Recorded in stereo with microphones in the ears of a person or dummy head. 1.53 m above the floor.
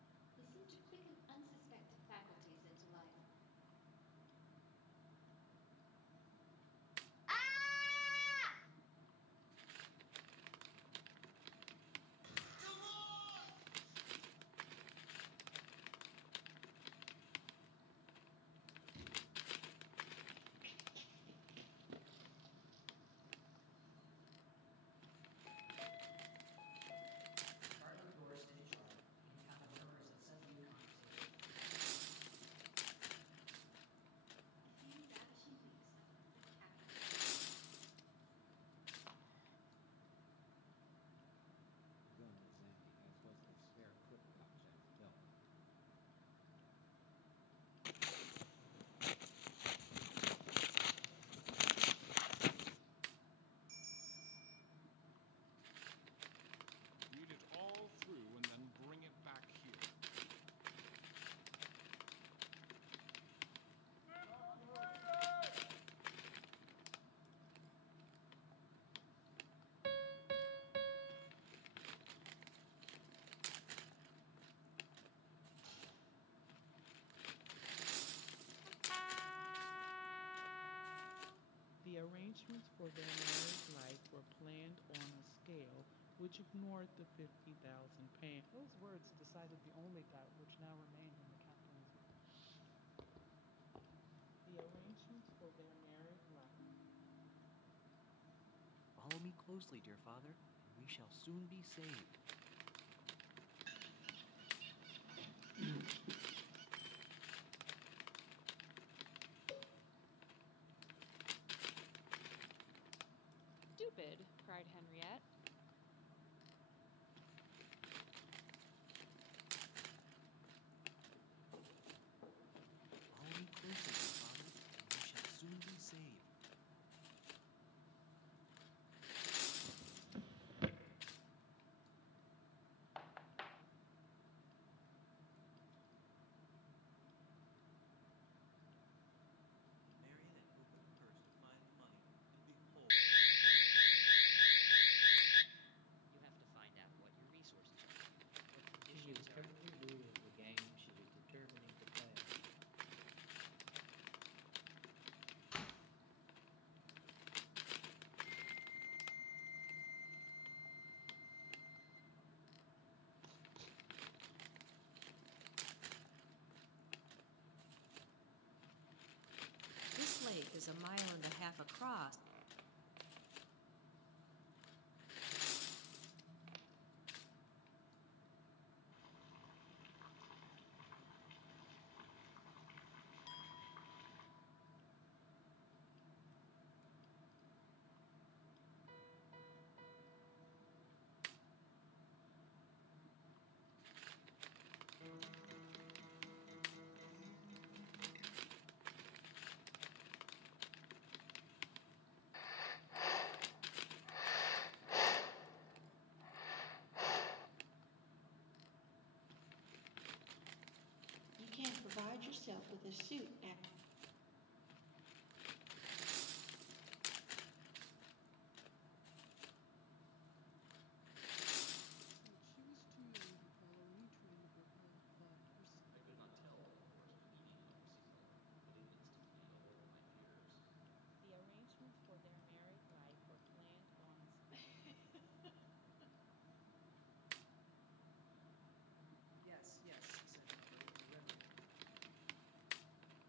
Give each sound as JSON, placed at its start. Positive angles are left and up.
{"t": 0.4, "sound": "a woman speaking", "side_deg": 25, "distance_m": 5.5}
{"t": 7.3, "sound": "a scream", "side_deg": 0, "distance_m": 0.9}
{"t": 12.2, "sound": "a shout", "side_deg": -60, "distance_m": 7.0}
{"t": 18.9, "sound": "a thud", "side_deg": -40, "distance_m": 4.0}
{"t": 20.3, "sound": "running footsteps", "side_deg": 5, "distance_m": 1.8}
{"t": 25.4, "sound": "a chime", "side_deg": 15, "distance_m": 1.7}
{"t": 27.7, "sound": "a man speaking", "side_deg": -45, "distance_m": 10.0}
{"t": 34.6, "sound": "a woman speaking", "side_deg": -55, "distance_m": 5.5}
{"t": 39.1, "sound": "a crack", "side_deg": -5, "distance_m": 0.8}
{"t": 42.1, "sound": "a man speaking", "side_deg": 55, "distance_m": 1.8}
{"t": 47.9, "sound": "scissors", "side_deg": 45, "distance_m": 0.6}
{"t": 53.7, "sound": "a bell", "side_deg": -80, "distance_m": 9.0}
{"t": 57.1, "sound": "a man speaking", "side_deg": -65, "distance_m": 0.9}
{"t": 64.1, "sound": "a shout", "side_deg": 45, "distance_m": 2.0}
{"t": 69.8, "sound": "a piano", "side_deg": -50, "distance_m": 0.9}
{"t": 75.6, "sound": "a gunshot", "side_deg": -85, "distance_m": 10.0}
{"t": 78.7, "sound": "a trumpet", "side_deg": 0, "distance_m": 0.5}
{"t": 81.8, "sound": "a woman speaking", "side_deg": 40, "distance_m": 0.6}
{"t": 88.5, "sound": "a woman speaking", "side_deg": -10, "distance_m": 1.1}
{"t": 92.1, "sound": "footsteps", "side_deg": -40, "distance_m": 2.0}
{"t": 94.5, "sound": "a woman speaking", "side_deg": 20, "distance_m": 2.0}
{"t": 96.6, "sound": "a ringtone", "side_deg": 35, "distance_m": 0.9}
{"t": 99.0, "sound": "a man speaking", "side_deg": 10, "distance_m": 0.7}
{"t": 103.7, "sound": "a bird", "side_deg": -30, "distance_m": 0.6}
{"t": 106.8, "sound": "a bicycle bell", "side_deg": -10, "distance_m": 9.0}
{"t": 109.5, "sound": "a cowbell", "side_deg": 25, "distance_m": 1.6}
{"t": 113.8, "sound": "a woman speaking", "side_deg": 30, "distance_m": 0.5}
{"t": 121.2, "sound": "running footsteps", "side_deg": 55, "distance_m": 6.5}
{"t": 123.1, "sound": "a man speaking", "side_deg": 75, "distance_m": 1.5}
{"t": 129.7, "sound": "a drawer", "side_deg": -20, "distance_m": 0.7}
{"t": 133.0, "sound": "knocking", "side_deg": 0, "distance_m": 0.9}
{"t": 139.9, "sound": "a man speaking", "side_deg": -60, "distance_m": 3.0}
{"t": 142.9, "sound": "an alarm", "side_deg": 20, "distance_m": 0.7}
{"t": 146.1, "sound": "a man speaking", "side_deg": -55, "distance_m": 1.2}
{"t": 148.9, "sound": "a man speaking", "side_deg": -35, "distance_m": 2.5}
{"t": 155.5, "sound": "a door slam", "side_deg": 5, "distance_m": 1.0}
{"t": 158.2, "sound": "a flute", "side_deg": 25, "distance_m": 5.5}
{"t": 163.2, "sound": "writing", "side_deg": -30, "distance_m": 1.6}
{"t": 170.0, "sound": "a woman speaking", "side_deg": -70, "distance_m": 1.3}
{"t": 172.3, "sound": "a squeak", "side_deg": -20, "distance_m": 0.5}
{"t": 178.9, "sound": "boiling", "side_deg": 45, "distance_m": 5.5}
{"t": 183.3, "sound": "a clink", "side_deg": 25, "distance_m": 0.6}
{"t": 188.9, "sound": "a piano", "side_deg": -30, "distance_m": 0.6}
{"t": 195.0, "sound": "a guitar", "side_deg": -30, "distance_m": 7.0}
{"t": 202.3, "sound": "breathing", "side_deg": 15, "distance_m": 0.8}
{"t": 211.4, "sound": "a woman speaking", "side_deg": -30, "distance_m": 4.0}
{"t": 213.6, "sound": "a snare drum", "side_deg": 20, "distance_m": 1.3}
{"t": 222.2, "sound": "a woman speaking", "side_deg": 70, "distance_m": 0.8}
{"t": 225.9, "sound": "a man speaking", "side_deg": -80, "distance_m": 6.0}
{"t": 231.2, "sound": "a woman speaking", "side_deg": -25, "distance_m": 0.7}
{"t": 234.5, "sound": "a giggle", "side_deg": 15, "distance_m": 5.0}
{"t": 239.4, "sound": "a man speaking", "side_deg": -60, "distance_m": 2.5}